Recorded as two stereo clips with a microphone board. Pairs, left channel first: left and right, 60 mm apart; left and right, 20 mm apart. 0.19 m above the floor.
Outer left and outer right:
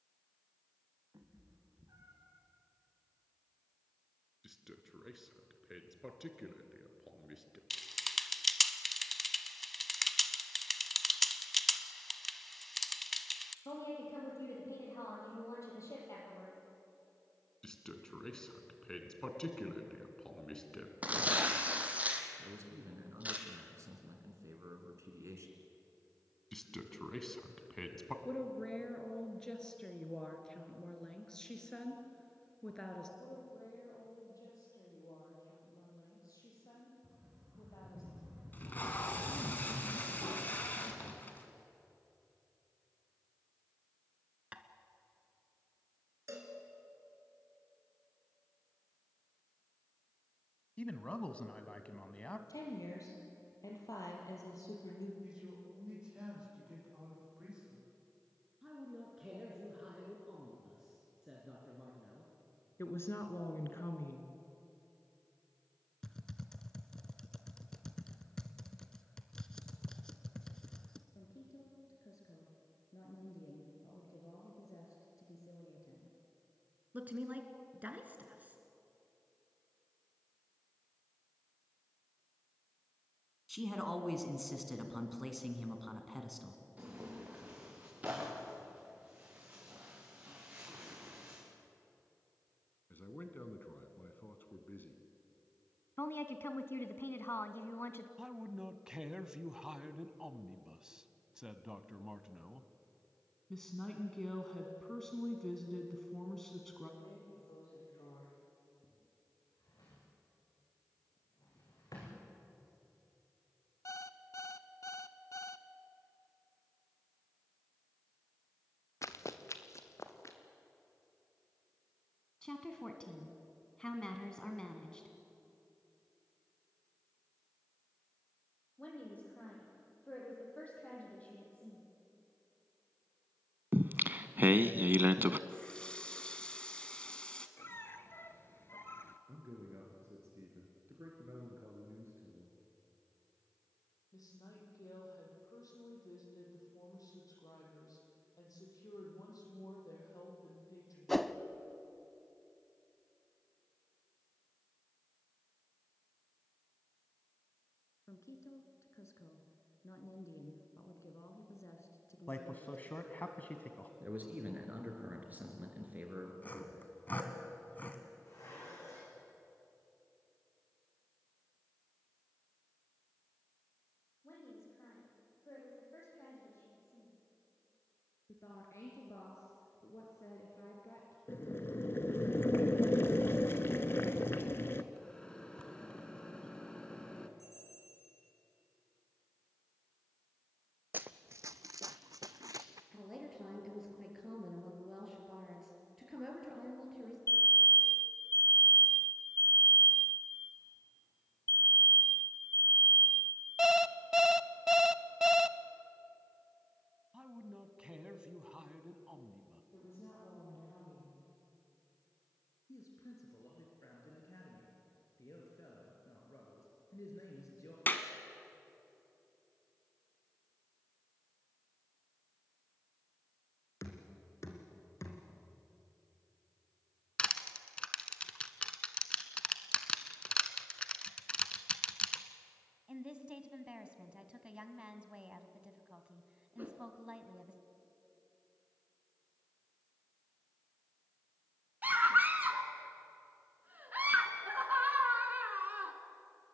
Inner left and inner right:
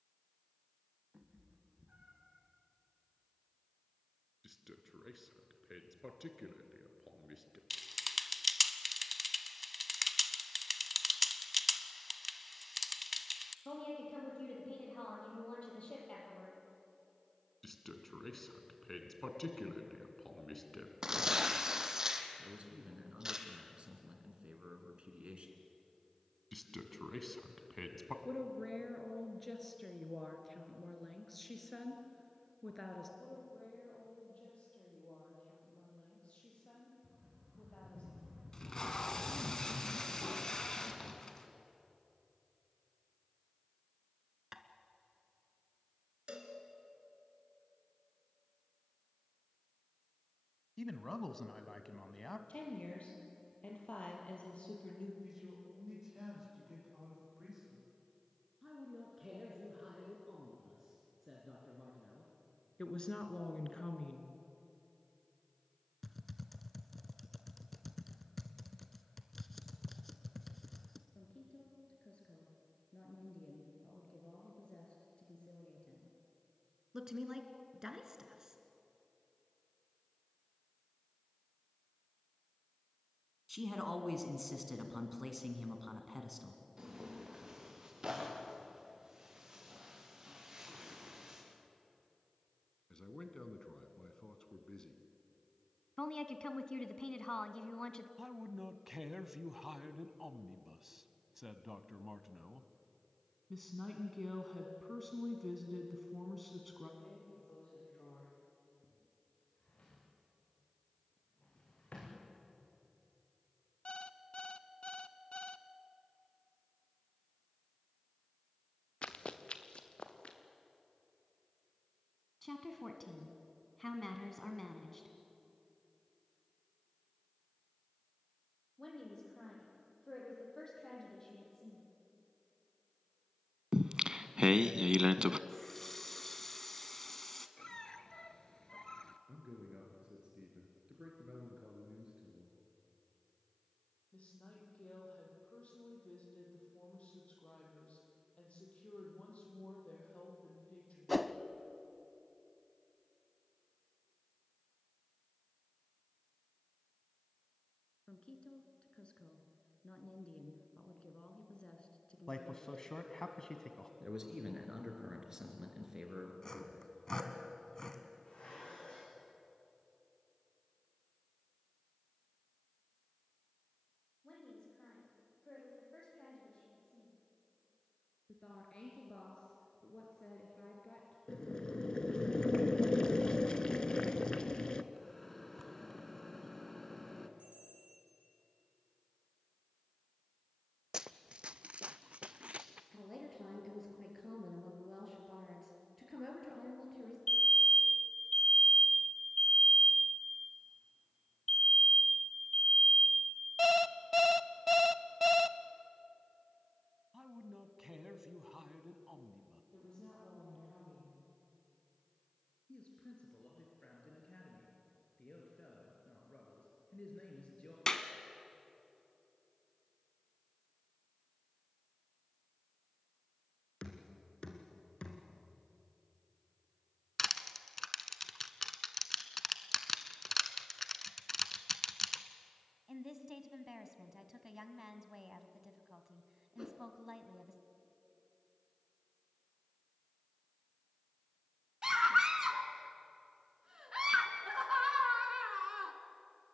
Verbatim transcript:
Mister Teresa depends particularly upon Mister Told me I could come with you to the painted hall and give you lunch at the ship afterward. Mister Teresa depends particularly upon Mister There was even an undiplomatic sentiment in favor of repudiation. Mister Teresa depends par- What a rare old jester you are, Count Marlanx, she said, without a What a rare old jester you are, Count Marlanx, she said, without a Even Ruggles and I like him on the out. Ten years, and five as in super duper. It's your only chance to get out of the priesthood. I would not care if you hired an omnibus, said Doctor Martineau. It was not long in coming. From Quito to Cusco, not an Indian, but would give all he possessed to conciliate him. Looked to me like dye stuffs. She had always insisted upon placing him upon a pedestal. As I went down the drive, my thoughts were busy. If only I could come with you to the painted hall and give you lunch at the- I would not care if you hired an omnibus, said Doctor Martineau. Miss Nightingale had personally visited the former subscriber. Okay, he closed his drawer. Chapter fourteen. How Matters Are Managed. Wendy was crying, for it was the first tragedy she had seen. Hej, jag gillar inte att... I'm going up, said Stephen, to break the melancholy news to them. Miss Nightingale had personally visited the former subscribers and secured once more their help and patronage. From Quito to Cusco, not an Indian, but would give all he possessed to conciliate. Life was so short, how could she take a... There was even an undercurrent of sentiment in favor of... Wendy was crying, for it was the first tragedy she had seen. We thought, ain't he boss, but what said if I'd got... At a later time, it was quite common among the Welsh bards to come over to Ireland to... Re- I would not care if you hired an omnibus. It was not long in coming. He is principal of the Frampton Academy. The old fellow, not Ruggles, and his name is John... In this state of embarrassment, I took a young man's way out of the difficulty and spoke lightly of his...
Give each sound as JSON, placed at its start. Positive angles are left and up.
{"t": 1.1, "sound": "a cat meowing", "side_deg": -85, "distance_m": 4.0}
{"t": 4.4, "sound": "a man speaking", "side_deg": -5, "distance_m": 2.0}
{"t": 7.7, "sound": "typing on a keyboard", "side_deg": 0, "distance_m": 0.8}
{"t": 13.7, "sound": "a woman speaking", "side_deg": 60, "distance_m": 6.5}
{"t": 17.6, "sound": "a man speaking", "side_deg": 15, "distance_m": 2.5}
{"t": 21.0, "sound": "tearing paper", "side_deg": -25, "distance_m": 2.0}
{"t": 22.4, "sound": "a man speaking", "side_deg": -55, "distance_m": 3.0}
{"t": 26.5, "sound": "a man speaking", "side_deg": 5, "distance_m": 1.7}
{"t": 28.2, "sound": "a woman speaking", "side_deg": 10, "distance_m": 3.0}
{"t": 33.2, "sound": "a woman speaking", "side_deg": 80, "distance_m": 7.5}
{"t": 37.0, "sound": "a rattle", "side_deg": -35, "distance_m": 9.0}
{"t": 38.5, "sound": "tape being pulled", "side_deg": 35, "distance_m": 2.5}
{"t": 44.5, "sound": "tapping", "side_deg": -25, "distance_m": 1.5}
{"t": 46.3, "sound": "a cowbell", "side_deg": -50, "distance_m": 3.5}
{"t": 50.8, "sound": "a man speaking", "side_deg": 20, "distance_m": 1.3}
{"t": 52.5, "sound": "a woman speaking", "side_deg": 70, "distance_m": 5.0}
{"t": 55.2, "sound": "a man speaking", "side_deg": -20, "distance_m": 9.5}
{"t": 58.6, "sound": "a man speaking", "side_deg": -15, "distance_m": 3.0}
{"t": 62.8, "sound": "a woman speaking", "side_deg": 40, "distance_m": 2.0}
{"t": 66.0, "sound": "typing on a keyboard", "side_deg": 10, "distance_m": 1.1}
{"t": 71.2, "sound": "a woman speaking", "side_deg": 65, "distance_m": 4.0}
{"t": 76.9, "sound": "a woman speaking", "side_deg": -25, "distance_m": 2.5}
{"t": 83.5, "sound": "a man speaking", "side_deg": -5, "distance_m": 2.0}
{"t": 86.8, "sound": "tearing paper", "side_deg": -30, "distance_m": 6.0}
{"t": 92.9, "sound": "a man speaking", "side_deg": 35, "distance_m": 1.6}
{"t": 96.0, "sound": "a woman speaking", "side_deg": 40, "distance_m": 1.3}
{"t": 98.2, "sound": "a man speaking", "side_deg": -10, "distance_m": 1.0}
{"t": 103.5, "sound": "a woman speaking", "side_deg": 5, "distance_m": 1.6}
{"t": 107.0, "sound": "a drawer", "side_deg": 85, "distance_m": 6.0}
{"t": 113.8, "sound": "an alarm clock", "side_deg": 55, "distance_m": 0.7}
{"t": 119.0, "sound": "running footsteps", "side_deg": 60, "distance_m": 1.3}
{"t": 122.4, "sound": "a woman speaking", "side_deg": 10, "distance_m": 1.8}
{"t": 128.8, "sound": "a woman speaking", "side_deg": 25, "distance_m": 7.0}
{"t": 133.7, "sound": "singing", "side_deg": -35, "distance_m": 0.7}
{"t": 135.5, "sound": "a running tap", "side_deg": 15, "distance_m": 1.2}
{"t": 137.6, "sound": "a squeak", "side_deg": 40, "distance_m": 1.1}
{"t": 139.3, "sound": "a man speaking", "side_deg": -50, "distance_m": 3.5}
{"t": 144.1, "sound": "a woman speaking", "side_deg": 80, "distance_m": 6.0}
{"t": 151.1, "sound": "a whoosh", "side_deg": 0, "distance_m": 0.6}
{"t": 158.1, "sound": "a woman speaking", "side_deg": 55, "distance_m": 2.5}
{"t": 162.3, "sound": "a man speaking", "side_deg": 30, "distance_m": 1.2}
{"t": 164.0, "sound": "a man speaking", "side_deg": -25, "distance_m": 3.5}
{"t": 166.4, "sound": "sawing", "side_deg": 30, "distance_m": 1.9}
{"t": 168.2, "sound": "dishes clattering", "side_deg": 75, "distance_m": 9.5}
{"t": 174.2, "sound": "a woman speaking", "side_deg": 45, "distance_m": 8.0}
{"t": 178.3, "sound": "a woman speaking", "side_deg": 50, "distance_m": 3.0}
{"t": 181.3, "sound": "boiling", "side_deg": 45, "distance_m": 0.8}
{"t": 184.9, "sound": "a microwave", "side_deg": 15, "distance_m": 1.7}
{"t": 187.4, "sound": "a bell", "side_deg": -75, "distance_m": 7.0}
{"t": 190.9, "sound": "running footsteps", "side_deg": -35, "distance_m": 0.6}
{"t": 192.9, "sound": "a woman speaking", "side_deg": -5, "distance_m": 4.5}
{"t": 197.3, "sound": "a fire alarm", "side_deg": 45, "distance_m": 2.5}
{"t": 203.6, "sound": "an alarm clock", "side_deg": -10, "distance_m": 0.6}
{"t": 207.1, "sound": "a man speaking", "side_deg": -20, "distance_m": 1.4}
{"t": 209.7, "sound": "a woman speaking", "side_deg": 45, "distance_m": 6.5}
{"t": 212.7, "sound": "a man speaking", "side_deg": 65, "distance_m": 4.0}
{"t": 217.9, "sound": "a clap", "side_deg": 30, "distance_m": 1.3}
{"t": 223.8, "sound": "knocking", "side_deg": 55, "distance_m": 2.5}
{"t": 227.2, "sound": "crushing", "side_deg": 15, "distance_m": 0.9}
{"t": 232.9, "sound": "a woman speaking", "side_deg": -15, "distance_m": 1.6}
{"t": 236.6, "sound": "a whoosh", "side_deg": -30, "distance_m": 1.7}
{"t": 241.8, "sound": "a scream", "side_deg": -30, "distance_m": 2.0}